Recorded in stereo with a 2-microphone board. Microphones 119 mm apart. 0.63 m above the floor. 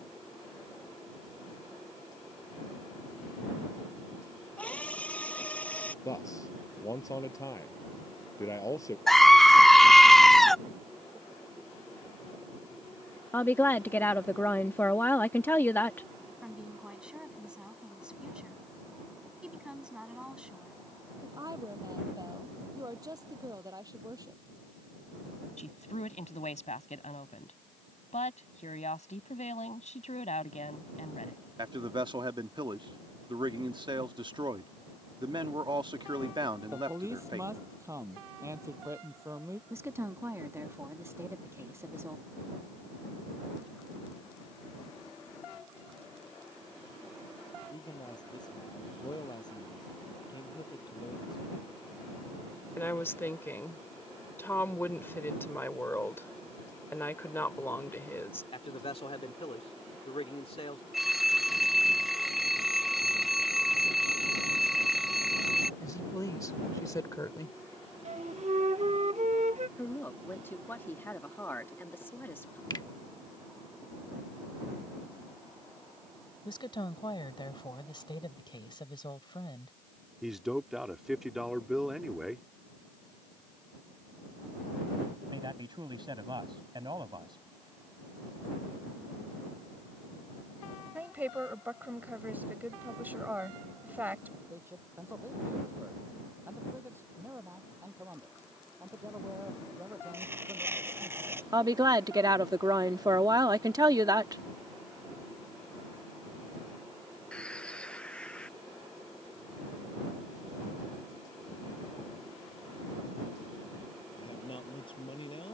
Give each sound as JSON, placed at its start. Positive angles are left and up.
{"t": 4.6, "sound": "a scream", "side_deg": 10}
{"t": 6.0, "sound": "a man speaking", "side_deg": 25}
{"t": 9.1, "sound": "a scream", "side_deg": 5}
{"t": 13.3, "sound": "a woman speaking", "side_deg": 15}
{"t": 16.4, "sound": "a woman speaking", "side_deg": -10}
{"t": 21.2, "sound": "a woman speaking", "side_deg": -30}
{"t": 25.6, "sound": "a woman speaking", "side_deg": 80}
{"t": 31.6, "sound": "a man speaking", "side_deg": -40}
{"t": 36.7, "sound": "a man speaking", "side_deg": -25}
{"t": 39.7, "sound": "a woman speaking", "side_deg": -25}
{"t": 47.7, "sound": "a man speaking", "side_deg": 35}
{"t": 52.8, "sound": "a woman speaking", "side_deg": 20}
{"t": 58.5, "sound": "a man speaking", "side_deg": 50}
{"t": 60.9, "sound": "a phone ringing", "side_deg": 0}
{"t": 65.8, "sound": "a woman speaking", "side_deg": 30}
{"t": 68.0, "sound": "a flute", "side_deg": -75}
{"t": 69.8, "sound": "a woman speaking", "side_deg": 20}
{"t": 72.7, "sound": "a finger snap", "side_deg": 35}
{"t": 76.5, "sound": "a woman speaking", "side_deg": 40}
{"t": 80.2, "sound": "a man speaking", "side_deg": -5}
{"t": 85.3, "sound": "a man speaking", "side_deg": -40}
{"t": 90.9, "sound": "a woman speaking", "side_deg": -15}
{"t": 94.4, "sound": "a man speaking", "side_deg": -20}
{"t": 100.1, "sound": "tearing paper", "side_deg": -20}
{"t": 101.5, "sound": "a woman speaking", "side_deg": -35}
{"t": 107.3, "sound": "a bird", "side_deg": 10}
{"t": 114.2, "sound": "a man speaking", "side_deg": 45}